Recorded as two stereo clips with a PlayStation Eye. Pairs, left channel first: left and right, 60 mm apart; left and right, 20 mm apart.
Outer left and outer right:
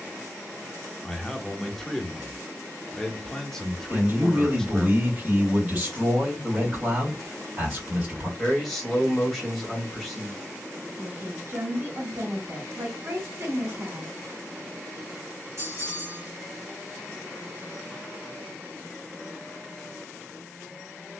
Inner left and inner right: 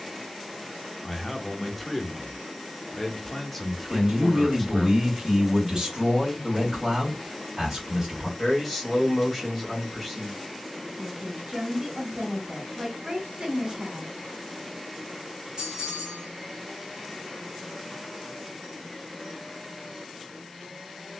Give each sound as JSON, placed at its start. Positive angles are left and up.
{"t": 1.0, "sound": "a man speaking", "side_deg": 10, "distance_m": 0.7}
{"t": 3.9, "sound": "a man speaking", "side_deg": -15, "distance_m": 2.5}
{"t": 8.4, "sound": "a man speaking", "side_deg": 5, "distance_m": 2.0}
{"t": 11.0, "sound": "a woman speaking", "side_deg": -45, "distance_m": 2.5}
{"t": 15.6, "sound": "a bell", "side_deg": -45, "distance_m": 1.6}